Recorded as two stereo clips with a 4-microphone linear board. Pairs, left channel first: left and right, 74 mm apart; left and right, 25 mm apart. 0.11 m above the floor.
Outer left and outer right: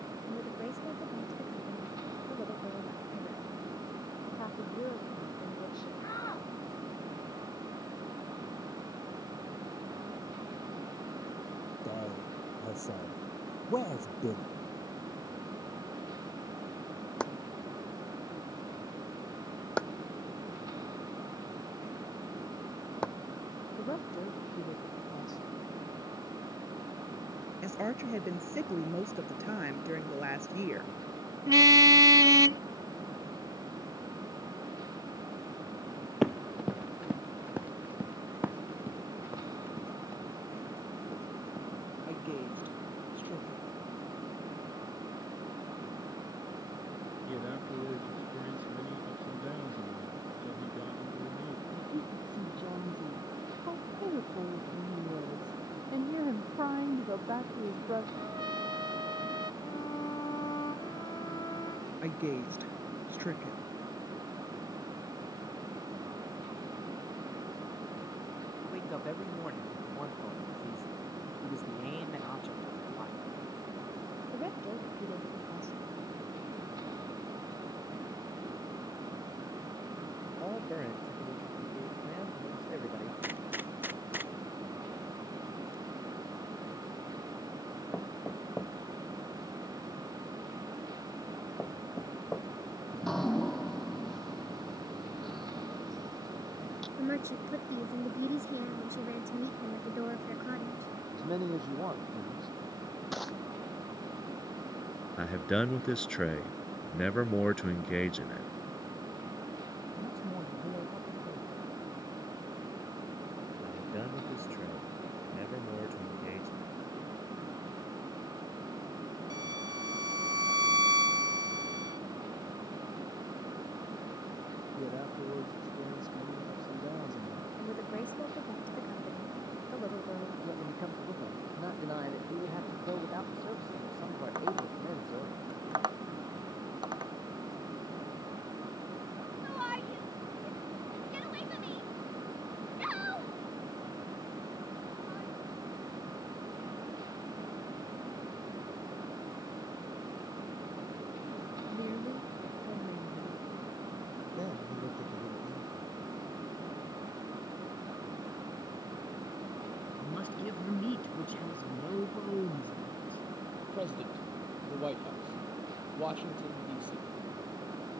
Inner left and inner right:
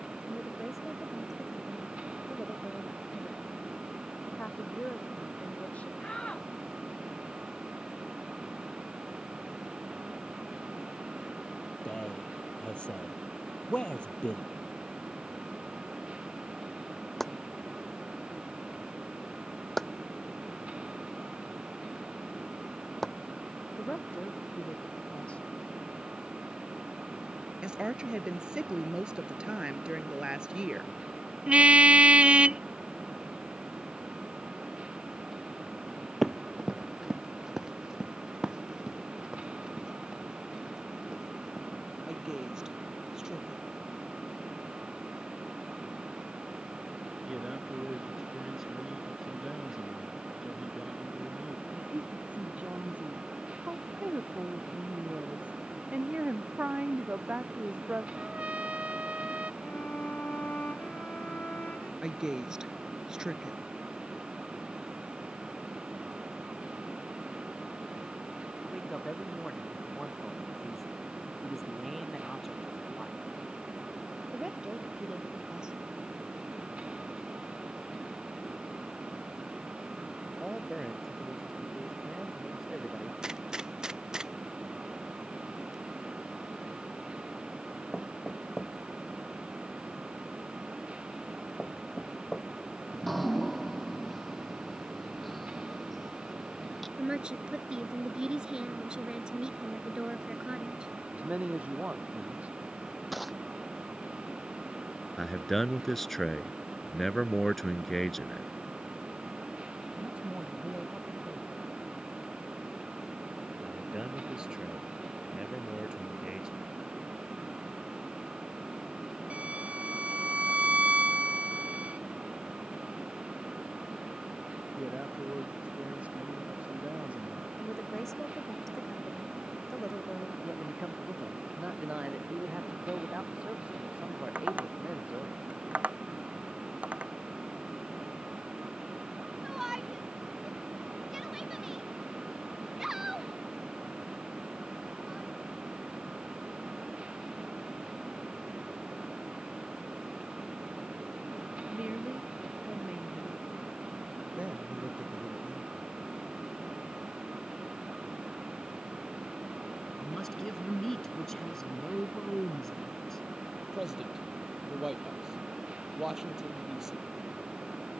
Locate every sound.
0.3 s a woman speaking: 5° right (ahead or behind)
4.4 s a woman speaking: 70° left (ahead or behind)
6.0 s a shout: 50° left (ahead or behind)
11.8 s a man speaking: 50° left (ahead or behind)
17.2 s chopping: 15° left (ahead or behind)
23.8 s a woman speaking: 60° left (ahead or behind)
27.6 s a woman speaking: 40° right (ahead or behind)
31.5 s a car horn: 55° right (ahead or behind)
36.2 s running footsteps: centre (ahead or behind); by 41.7 s 30° right (ahead or behind)
42.1 s a woman speaking: 25° right (ahead or behind)
47.3 s a man speaking: 20° right (ahead or behind)
51.7 s a woman speaking: 75° right (ahead or behind)
58.1 s a trumpet: 75° right (ahead or behind)
59.6 s a violin: 70° left (ahead or behind)
62.0 s a woman speaking: 30° right (ahead or behind)
68.6 s a man speaking: centre (ahead or behind)
74.3 s a woman speaking: 35° right (ahead or behind)
80.4 s a man speaking: 10° right (ahead or behind)
83.2 s a gunshot: 30° right (ahead or behind)
87.9 s knocking: 15° left (ahead or behind)
92.9 s dripping: 5° left (ahead or behind)
97.0 s a woman speaking: 40° right (ahead or behind)
101.1 s a man speaking: 70° right (ahead or behind)
103.1 s crushing: centre (ahead or behind)
105.2 s a man speaking: 10° left (ahead or behind)
110.0 s a man speaking: 55° right (ahead or behind)
113.6 s a man speaking: 40° right (ahead or behind)
119.3 s a violin: 65° right (ahead or behind)
124.8 s a man speaking: 70° right (ahead or behind)
127.6 s a woman speaking: 20° left (ahead or behind)
130.4 s a man speaking: 55° right (ahead or behind)
134.3 s tapping: 80° right
139.4 s a shout: 20° right (ahead or behind)
151.7 s a woman speaking: 60° right (ahead or behind)
154.3 s a man speaking: 70° right (ahead or behind)
160.0 s a man speaking: 20° left (ahead or behind)
163.6 s a man speaking: 20° right (ahead or behind)